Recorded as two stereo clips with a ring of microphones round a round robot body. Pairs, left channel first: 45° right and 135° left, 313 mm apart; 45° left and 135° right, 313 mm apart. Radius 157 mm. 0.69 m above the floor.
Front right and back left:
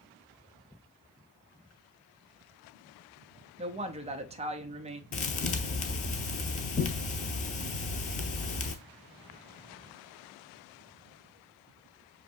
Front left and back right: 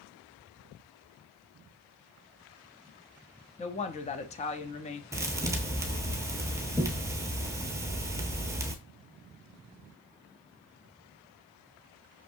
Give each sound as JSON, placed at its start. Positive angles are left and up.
{"t": 3.6, "sound": "a woman speaking", "azimuth_deg": 90, "distance_m": 0.5}
{"t": 5.1, "sound": "a thud", "azimuth_deg": -70, "distance_m": 0.7}